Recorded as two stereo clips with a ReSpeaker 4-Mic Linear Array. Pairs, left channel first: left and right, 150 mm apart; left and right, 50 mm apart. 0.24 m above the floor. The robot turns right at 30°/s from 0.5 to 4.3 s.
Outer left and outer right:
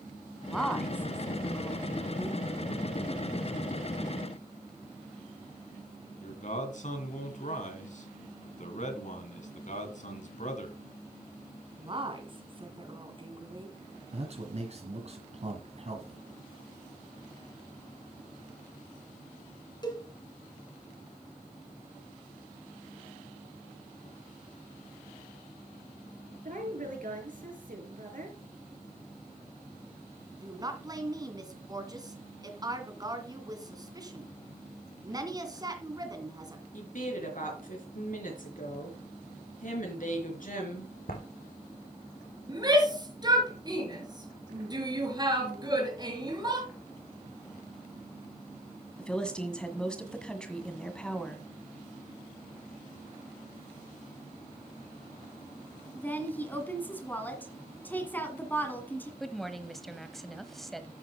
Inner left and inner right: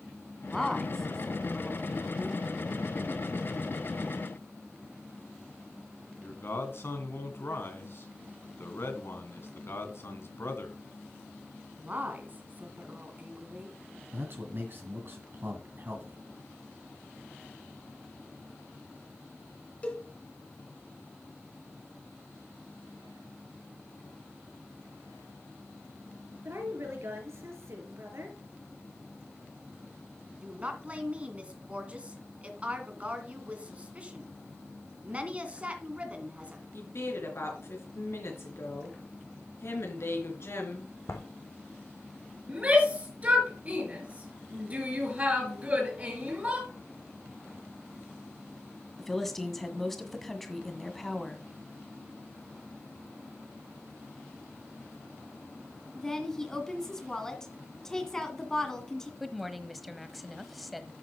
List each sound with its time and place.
0.4 s a woman speaking: straight ahead, 1.7 m; by 2.4 s 60° left, 1.7 m
6.2 s a man speaking: 55° left (ahead or behind), 2.5 m
11.8 s a woman speaking: 35° right (ahead or behind), 2 m
14.1 s a man speaking: 45° right (ahead or behind), 1.7 m
19.8 s a cowbell: 30° left (ahead or behind), 2 m
26.4 s a woman speaking: 65° right (ahead or behind), 4 m
30.4 s a woman speaking: 25° right (ahead or behind), 2 m
36.7 s a woman speaking: 65° left (ahead or behind), 4 m
41.1 s writing: 90° left, 2.5 m
42.5 s a shout: 30° right (ahead or behind), 4 m
49.0 s a woman speaking: 5° left (ahead or behind), 1.8 m
56.0 s a woman speaking: 10° left (ahead or behind), 1.7 m
59.2 s a woman speaking: centre (ahead or behind), 1.0 m